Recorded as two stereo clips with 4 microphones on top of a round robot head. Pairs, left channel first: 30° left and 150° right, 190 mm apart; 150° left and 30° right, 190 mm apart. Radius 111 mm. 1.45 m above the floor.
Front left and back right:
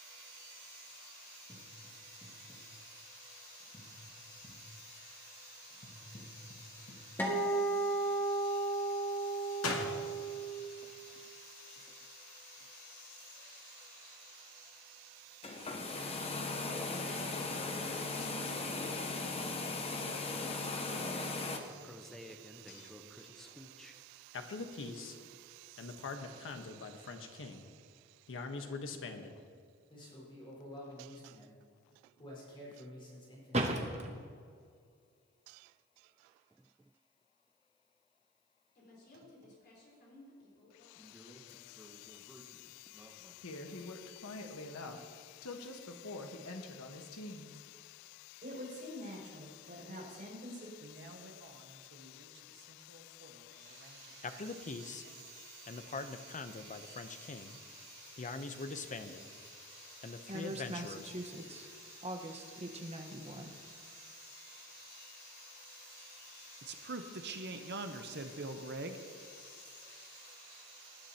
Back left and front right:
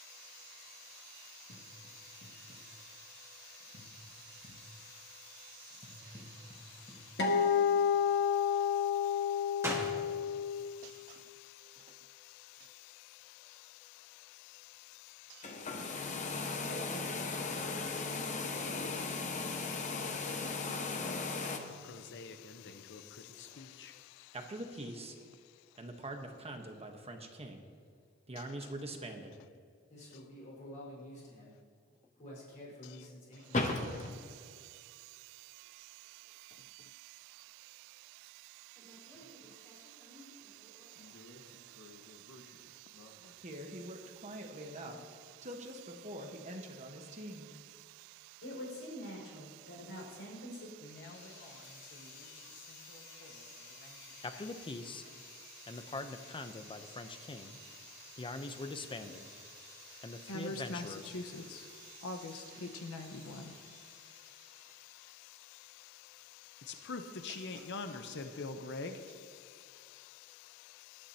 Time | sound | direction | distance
1.5 | footsteps | 115° left | 4.5 m
7.2 | a guitar | 110° left | 1.6 m
9.6 | a door slam | 45° left | 1.5 m
15.4 | a hair dryer | 95° left | 0.9 m
21.7 | a man speaking | 120° left | 0.8 m
24.3 | a man speaking | 25° left | 1.2 m
29.9 | a man speaking | 95° left | 4.5 m
33.5 | a door slam | 175° left | 0.8 m
38.8 | a woman speaking | 70° left | 5.5 m
41.0 | a man speaking | 135° left | 1.5 m
43.4 | a woman speaking | 25° left | 1.3 m
48.4 | a woman speaking | 165° left | 5.5 m
50.8 | a man speaking | straight behind | 1.6 m
54.2 | a man speaking | 85° left | 0.7 m
60.3 | a woman speaking | 150° left | 1.2 m
66.6 | a man speaking | straight behind | 0.7 m